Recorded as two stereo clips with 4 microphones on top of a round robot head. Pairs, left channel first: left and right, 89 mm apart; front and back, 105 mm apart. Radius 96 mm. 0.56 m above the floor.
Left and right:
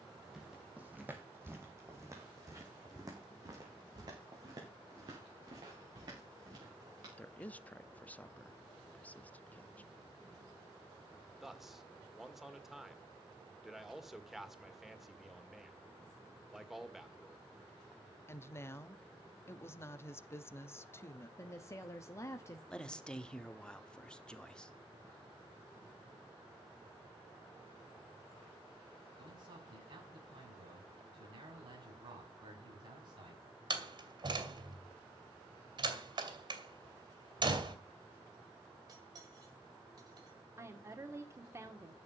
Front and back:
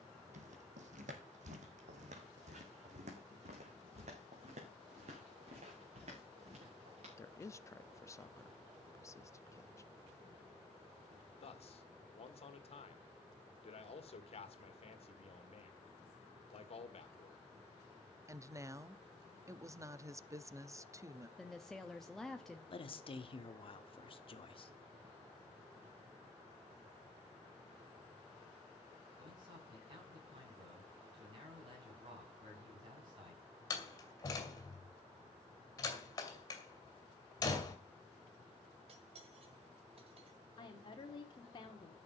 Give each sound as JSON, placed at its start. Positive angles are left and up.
{"t": 0.3, "sound": "footsteps", "azimuth_deg": 180, "distance_m": 1.6}
{"t": 7.2, "sound": "a woman speaking", "azimuth_deg": 30, "distance_m": 0.8}
{"t": 11.4, "sound": "a man speaking", "azimuth_deg": -5, "distance_m": 2.0}
{"t": 18.3, "sound": "a woman speaking", "azimuth_deg": 135, "distance_m": 0.7}
{"t": 21.4, "sound": "a woman speaking", "azimuth_deg": 85, "distance_m": 1.2}
{"t": 22.7, "sound": "a man speaking", "azimuth_deg": 10, "distance_m": 1.5}
{"t": 29.2, "sound": "a man speaking", "azimuth_deg": -130, "distance_m": 6.0}
{"t": 33.7, "sound": "a door slam", "azimuth_deg": -60, "distance_m": 3.0}
{"t": 38.9, "sound": "cutlery clinking", "azimuth_deg": -145, "distance_m": 1.9}
{"t": 40.6, "sound": "a woman speaking", "azimuth_deg": -40, "distance_m": 1.9}